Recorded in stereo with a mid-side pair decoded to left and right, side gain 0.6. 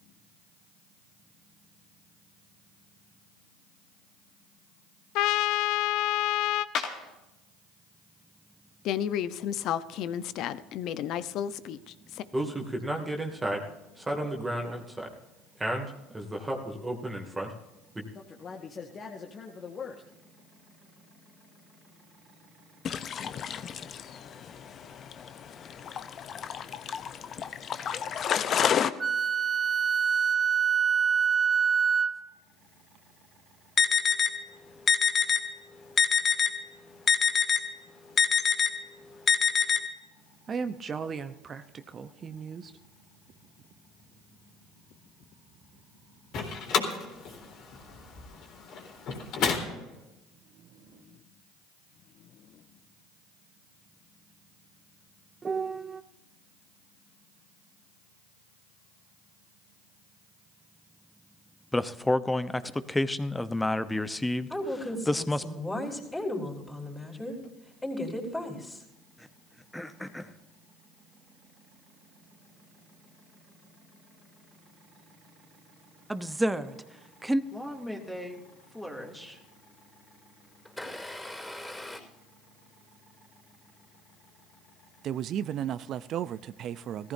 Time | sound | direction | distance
5.2 | a trumpet | 70° left | 0.5 m
6.8 | a clap | 55° left | 2 m
8.8 | a woman speaking | 60° left | 0.9 m
12.3 | a man speaking | 10° right | 2.5 m
18.1 | a man speaking | 35° left | 1.6 m
22.9 | a splash | 45° left | 0.8 m
29.0 | a flute | 20° right | 0.6 m
33.8 | an alarm | 35° left | 1.6 m
40.5 | a woman speaking | 35° right | 0.8 m
46.3 | a door slam | 60° left | 4 m
55.4 | a piano | 25° right | 0.7 m
61.7 | a man speaking | 10° left | 0.9 m
64.5 | a woman speaking | 10° left | 4.5 m
69.2 | throat clearing | 5° left | 1.2 m
76.1 | a woman speaking | 5° right | 1.0 m
77.5 | a woman speaking | 5° left | 2.5 m
80.7 | a blender | 10° left | 5 m
85.0 | a man speaking | 50° right | 0.5 m